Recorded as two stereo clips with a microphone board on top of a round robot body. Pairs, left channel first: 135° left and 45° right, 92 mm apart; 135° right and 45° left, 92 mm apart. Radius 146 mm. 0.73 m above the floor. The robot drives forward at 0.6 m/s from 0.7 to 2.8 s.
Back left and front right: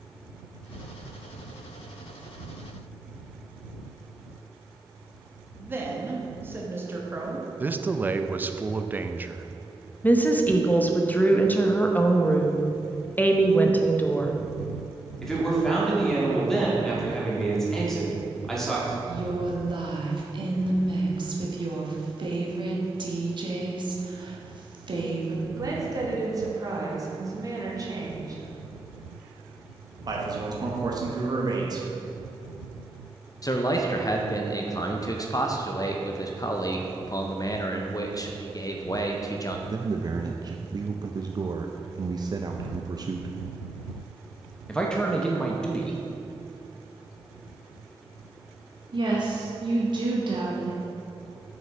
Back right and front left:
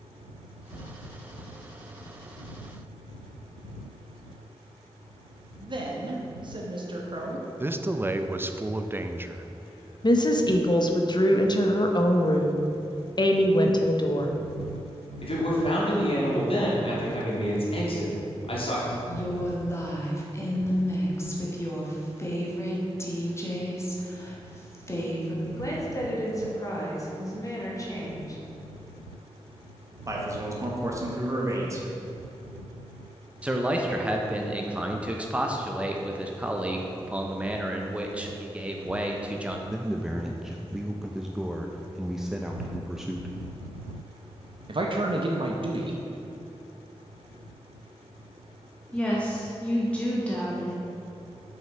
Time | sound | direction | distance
5.6 | a woman speaking | 20° left | 1.3 m
7.6 | a man speaking | 5° left | 0.5 m
10.0 | a woman speaking | 155° right | 0.8 m
15.2 | a man speaking | 140° right | 1.8 m
19.1 | a woman speaking | 75° right | 1.4 m
25.4 | a woman speaking | 85° right | 1.8 m
30.1 | a man speaking | 5° right | 1.0 m
33.4 | a man speaking | 115° left | 0.7 m
39.7 | a man speaking | 35° right | 0.6 m
44.7 | a man speaking | 55° left | 0.7 m
48.9 | a woman speaking | 60° right | 1.1 m